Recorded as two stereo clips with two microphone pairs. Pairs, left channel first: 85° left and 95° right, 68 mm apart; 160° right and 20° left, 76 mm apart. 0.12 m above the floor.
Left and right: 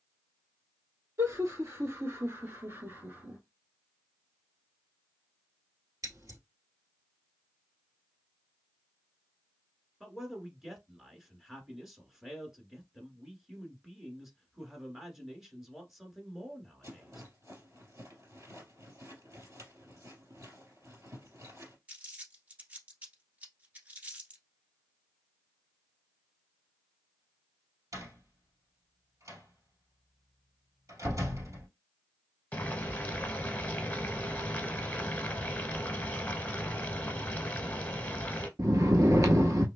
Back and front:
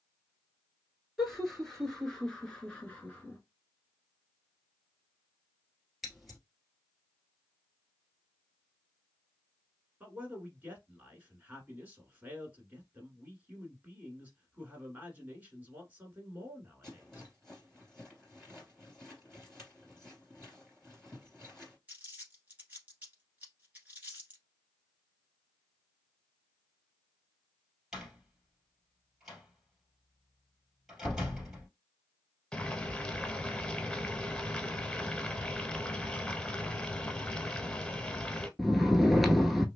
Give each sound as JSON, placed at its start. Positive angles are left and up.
{"t": 1.2, "sound": "laughter", "azimuth_deg": -70, "distance_m": 1.9}
{"t": 6.0, "sound": "scissors", "azimuth_deg": -70, "distance_m": 2.0}
{"t": 10.0, "sound": "a man speaking", "azimuth_deg": -5, "distance_m": 1.3}
{"t": 16.8, "sound": "a rattle", "azimuth_deg": -75, "distance_m": 2.5}
{"t": 21.9, "sound": "crumpling", "azimuth_deg": -40, "distance_m": 1.3}
{"t": 27.9, "sound": "a door slam", "azimuth_deg": -65, "distance_m": 2.5}
{"t": 32.5, "sound": "boiling", "azimuth_deg": 130, "distance_m": 0.8}
{"t": 38.6, "sound": "snoring", "azimuth_deg": -70, "distance_m": 0.7}